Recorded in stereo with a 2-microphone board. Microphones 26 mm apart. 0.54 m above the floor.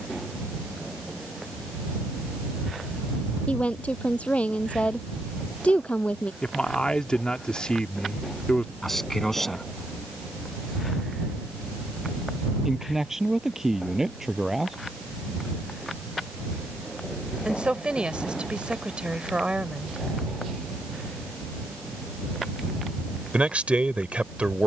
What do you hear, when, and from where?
3.5 s a woman speaking: 55° left (ahead or behind)
6.4 s a man speaking: 35° left (ahead or behind)
8.8 s a man speaking: 10° left (ahead or behind)
12.7 s a man speaking: 15° right (ahead or behind)
17.4 s a woman speaking: 45° right (ahead or behind)
23.3 s a man speaking: 55° right (ahead or behind)